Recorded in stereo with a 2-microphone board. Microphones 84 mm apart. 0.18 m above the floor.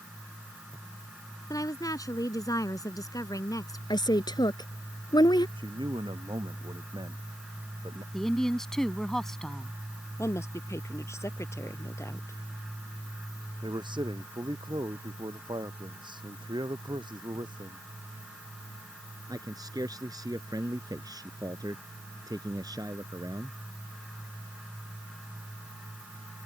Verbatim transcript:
But I was naturally desirous of discovering next. I say took. When we... She knew in a moment what it meant, but... The Indians, too, were hostile. One must be patronage secretary, no doubt. They were sitting, fully clothed, before the fireplace, and three other persons were with them. I can scarcely see a friendly face, she faltered, taking a shy look around.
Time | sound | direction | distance
1.5 | a woman speaking | 45° left (ahead or behind) | ?
3.9 | a woman speaking | 55° left (ahead or behind) | ?
5.6 | a man speaking | 70° right (ahead or behind) | ?
8.1 | a woman speaking | 5° left (ahead or behind) | ?
10.2 | a woman speaking | 35° left (ahead or behind) | ?
13.6 | a man speaking | 65° right (ahead or behind) | ?
19.3 | a man speaking | 50° right (ahead or behind) | ?